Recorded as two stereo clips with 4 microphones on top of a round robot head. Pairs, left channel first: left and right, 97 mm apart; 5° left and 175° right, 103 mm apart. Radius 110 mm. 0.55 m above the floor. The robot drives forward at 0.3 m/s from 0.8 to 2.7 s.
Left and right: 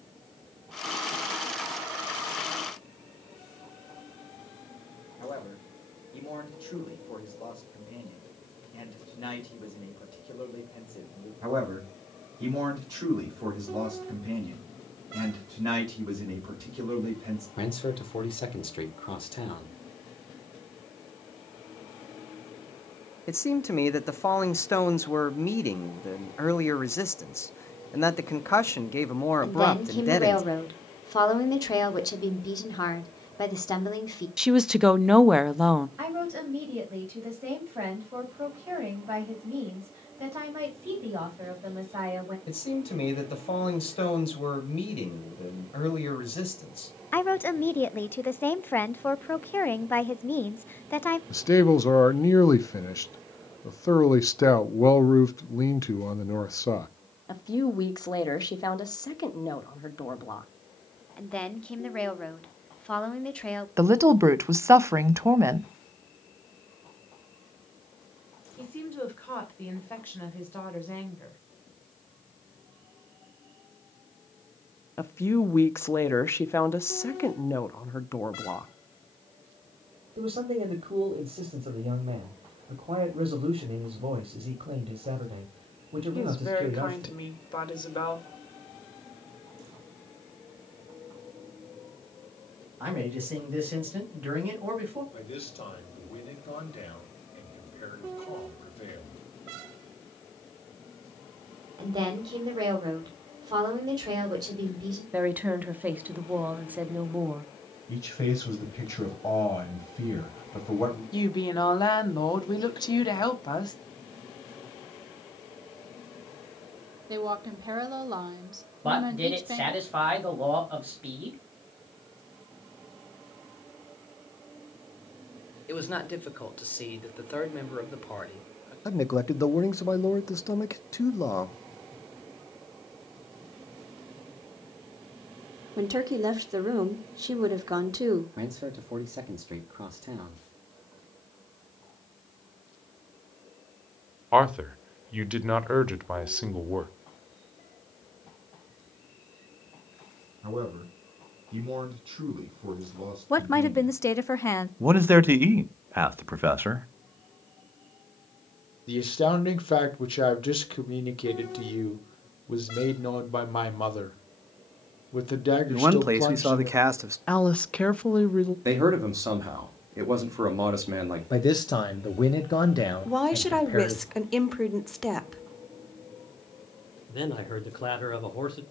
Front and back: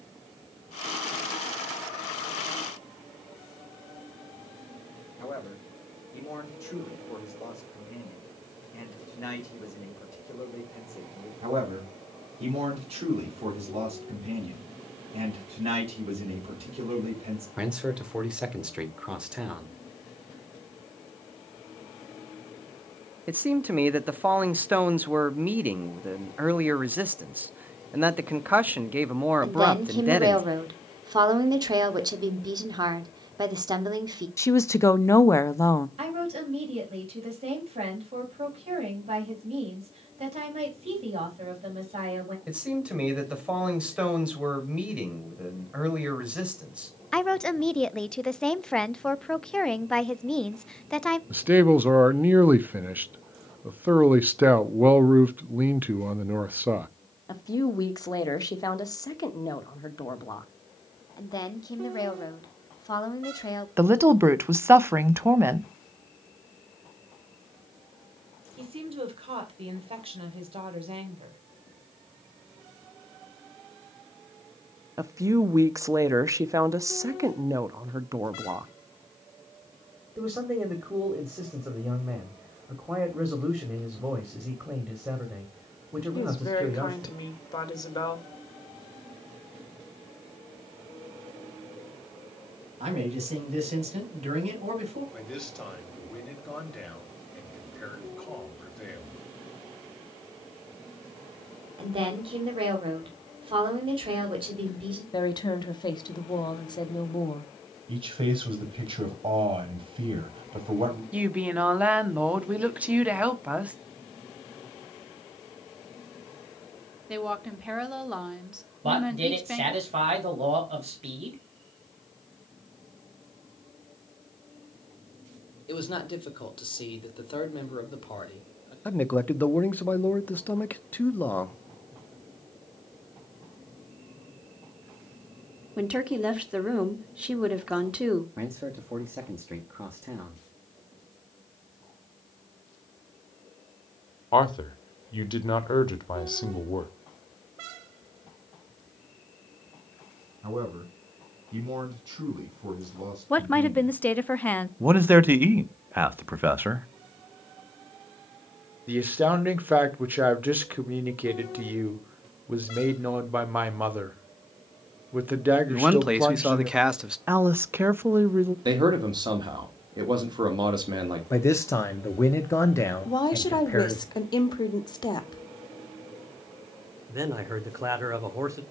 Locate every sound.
5.2 s a man speaking: 65° left, 3 m
11.4 s a man speaking: 145° right, 5 m
17.6 s a man speaking: 105° left, 2 m
23.3 s a man speaking: 125° left, 0.7 m
29.4 s a woman speaking: 140° left, 1.4 m
34.4 s a woman speaking: 10° right, 0.7 m
36.0 s a woman speaking: 155° right, 4 m
42.5 s a man speaking: 105° left, 3.5 m
47.1 s a woman speaking: 75° left, 0.6 m
51.3 s a man speaking: 120° left, 0.7 m
57.3 s a woman speaking: 50° left, 1.5 m
61.2 s a woman speaking: 20° left, 1.4 m
63.8 s a woman speaking: 125° right, 0.7 m
68.6 s a woman speaking: 160° left, 2.5 m
75.0 s a woman speaking: 140° left, 0.8 m
80.2 s a man speaking: 105° right, 1.5 m
86.1 s a woman speaking: 55° left, 2.0 m
92.8 s a man speaking: 160° right, 4.5 m
95.1 s a man speaking: 90° left, 3.5 m
101.8 s a woman speaking: 140° right, 3 m
105.1 s a woman speaking: 20° right, 1.4 m
107.9 s a man speaking: 150° left, 3 m
111.1 s a woman speaking: 110° left, 1.3 m
117.1 s a woman speaking: 95° right, 1.3 m
118.8 s a man speaking: 165° right, 3.5 m
125.7 s a man speaking: 20° left, 1.8 m
128.8 s a man speaking: 65° left, 0.8 m
135.8 s a woman speaking: 100° right, 1.4 m
138.4 s a man speaking: 125° right, 1.3 m
144.3 s a man speaking: 15° right, 1.2 m
150.4 s a man speaking: 125° right, 3.5 m
153.3 s a woman speaking: 65° left, 0.6 m
154.8 s a man speaking: 130° right, 0.7 m
158.9 s a man speaking: 115° left, 1.5 m
165.7 s a man speaking: 100° right, 0.7 m
167.3 s a woman speaking: 150° left, 0.6 m
168.7 s a man speaking: 140° right, 1.5 m
171.3 s a man speaking: 60° left, 1.0 m
173.1 s a woman speaking: 5° left, 1.4 m
177.1 s a man speaking: 125° left, 1.6 m